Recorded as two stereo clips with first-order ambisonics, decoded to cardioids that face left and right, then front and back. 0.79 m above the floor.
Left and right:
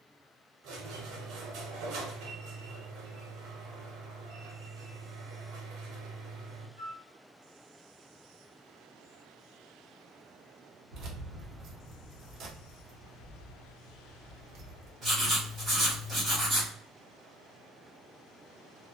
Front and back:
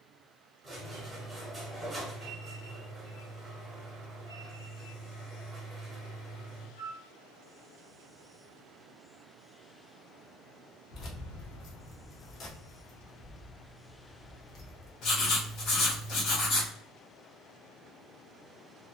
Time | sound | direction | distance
0.6 | a squeak | 105° right | 0.7 m
6.8 | a flute | 25° right | 1.4 m
10.9 | keys jangling | 45° right | 0.6 m
15.0 | writing | 20° right | 1.4 m